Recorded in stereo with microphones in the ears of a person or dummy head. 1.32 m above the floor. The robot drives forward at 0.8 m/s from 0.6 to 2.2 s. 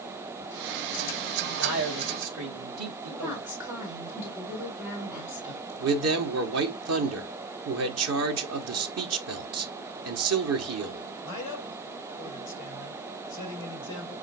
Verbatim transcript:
Tyre was screaming deeply. Fox climbed into the little brown basket. With them were White Thunder, who had charge of the speech belts, and Silverheel. Line up, ordered Stanley, setting an example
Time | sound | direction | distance
1.6 | a man speaking | 85° right | 1.7 m
3.1 | a woman speaking | 5° right (ahead or behind) | 1.8 m
5.8 | a man speaking | 70° right (ahead or behind) | 1.3 m
11.2 | a man speaking | 30° left (ahead or behind) | 3 m